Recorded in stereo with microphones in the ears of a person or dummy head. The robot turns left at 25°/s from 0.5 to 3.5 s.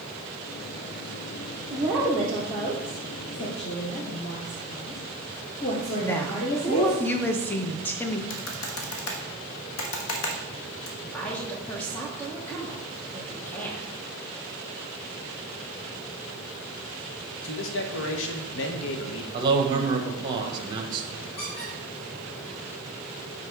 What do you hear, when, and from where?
1.7 s a woman speaking: 175° right, 1.0 m; by 7.0 s 140° left, 1.0 m
6.0 s a woman speaking: 15° left (ahead or behind), 1.0 m
8.3 s typing on a keyboard: 75° left (ahead or behind), 1.2 m
11.0 s a woman speaking: 10° left (ahead or behind), 1.1 m
17.4 s a man speaking: 75° left (ahead or behind), 1.0 m
19.3 s a man speaking: 30° right (ahead or behind), 1.5 m
21.4 s a squeak: 25° left (ahead or behind), 4 m